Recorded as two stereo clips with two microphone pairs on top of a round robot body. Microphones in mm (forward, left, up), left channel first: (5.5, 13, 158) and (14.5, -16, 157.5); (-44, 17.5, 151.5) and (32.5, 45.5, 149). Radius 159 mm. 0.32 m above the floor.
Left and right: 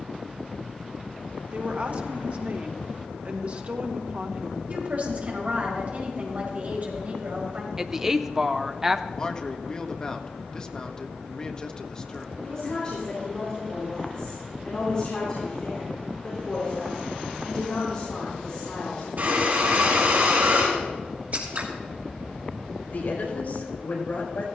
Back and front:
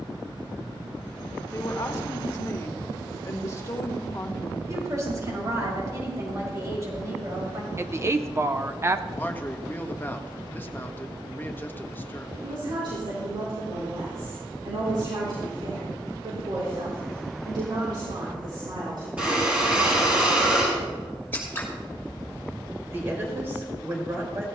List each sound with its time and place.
1.5 s a woman speaking: 110° right, 1.5 m
4.7 s a woman speaking: 30° right, 5 m
7.8 s a woman speaking: 5° right, 1.0 m
9.2 s a man speaking: 155° left, 1.3 m
12.4 s a woman speaking: 45° left, 4.5 m
19.2 s breathing: 50° right, 5 m
21.3 s scissors: 95° right, 2.5 m
22.9 s a woman speaking: 80° left, 3.5 m